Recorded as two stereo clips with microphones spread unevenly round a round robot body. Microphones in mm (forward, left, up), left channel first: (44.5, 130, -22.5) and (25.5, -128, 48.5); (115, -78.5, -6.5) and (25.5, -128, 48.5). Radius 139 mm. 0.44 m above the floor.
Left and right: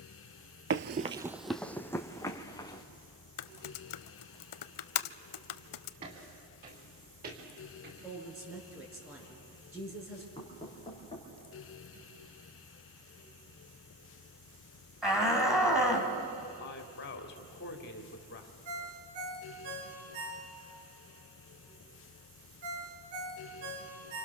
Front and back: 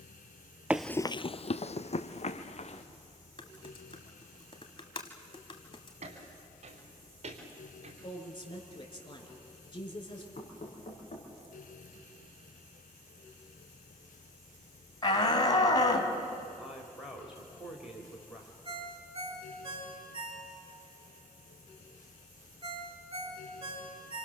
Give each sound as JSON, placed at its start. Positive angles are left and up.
{"t": 0.7, "sound": "running footsteps", "azimuth_deg": -105, "distance_m": 0.6}
{"t": 3.4, "sound": "typing on a keyboard", "azimuth_deg": 100, "distance_m": 0.6}
{"t": 6.0, "sound": "footsteps", "azimuth_deg": -160, "distance_m": 4.5}
{"t": 8.0, "sound": "a woman speaking", "azimuth_deg": -10, "distance_m": 6.0}
{"t": 10.3, "sound": "knocking", "azimuth_deg": 15, "distance_m": 4.5}
{"t": 15.0, "sound": "a shout", "azimuth_deg": 0, "distance_m": 4.0}
{"t": 16.6, "sound": "a woman speaking", "azimuth_deg": 100, "distance_m": 2.0}
{"t": 18.6, "sound": "a ringtone", "azimuth_deg": -120, "distance_m": 4.5}